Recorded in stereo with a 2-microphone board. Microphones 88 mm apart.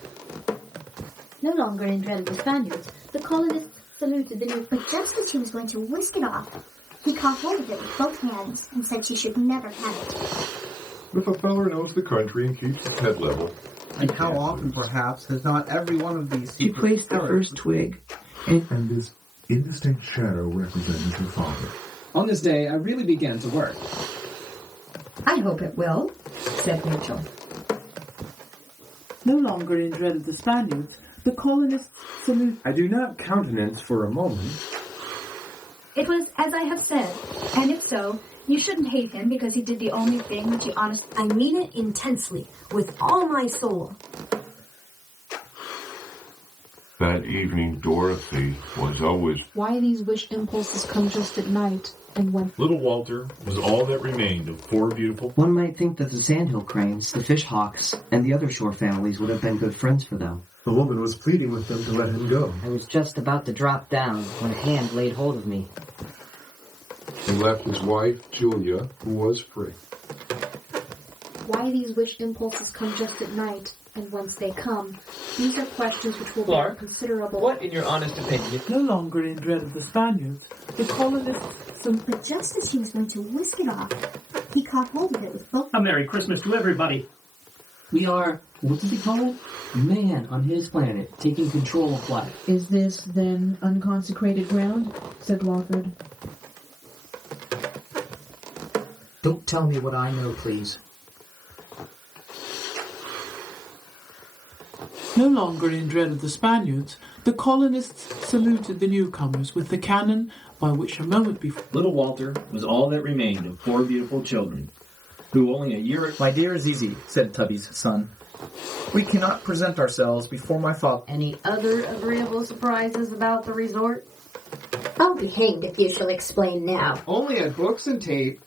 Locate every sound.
1.4 s a woman speaking: 20° left (ahead or behind), 2.5 m; by 4.6 s 30° right (ahead or behind), 1.9 m
4.7 s a woman speaking: 20° right (ahead or behind), 2.5 m
11.1 s a man speaking: 15° left (ahead or behind), 1.5 m
14.0 s a man speaking: 35° right (ahead or behind), 1.2 m
16.6 s a woman speaking: 20° right (ahead or behind), 1.3 m
18.7 s a man speaking: 30° left (ahead or behind), 1.2 m
22.1 s a man speaking: 5° left (ahead or behind), 2.5 m
25.3 s a woman speaking: 20° right (ahead or behind), 3 m
29.2 s a woman speaking: 20° left (ahead or behind), 3 m
32.6 s a man speaking: 20° left (ahead or behind), 3 m
36.0 s a woman speaking: 15° right (ahead or behind), 1.8 m
41.2 s a woman speaking: 25° right (ahead or behind), 1.1 m
47.0 s a man speaking: 20° left (ahead or behind), 1.0 m
49.5 s a woman speaking: 10° left (ahead or behind), 2.5 m
52.6 s a man speaking: 20° right (ahead or behind), 1.5 m
55.4 s a man speaking: 15° left (ahead or behind), 1.5 m
60.7 s a man speaking: 35° left (ahead or behind), 2.5 m
62.6 s a man speaking: 15° right (ahead or behind), 1.0 m
67.3 s a man speaking: 15° left (ahead or behind), 1.5 m
71.5 s a woman speaking: 20° right (ahead or behind), 2.5 m
76.5 s a man speaking: 10° right (ahead or behind), 2.5 m
78.7 s a woman speaking: 25° left (ahead or behind), 1.6 m
82.1 s a woman speaking: 25° left (ahead or behind), 2.5 m
85.7 s a man speaking: 20° left (ahead or behind), 2 m
87.9 s a man speaking: 10° left (ahead or behind), 1.9 m
92.5 s a woman speaking: 20° left (ahead or behind), 1.9 m
99.2 s a woman speaking: 40° left (ahead or behind), 1.9 m
105.2 s a woman speaking: centre (ahead or behind), 1.3 m
111.7 s a man speaking: 20° right (ahead or behind), 2 m
116.2 s a man speaking: 30° right (ahead or behind), 2 m
121.1 s a woman speaking: 15° right (ahead or behind), 1.1 m
125.0 s a woman speaking: 35° left (ahead or behind), 1.9 m
127.1 s a woman speaking: 10° left (ahead or behind), 1.3 m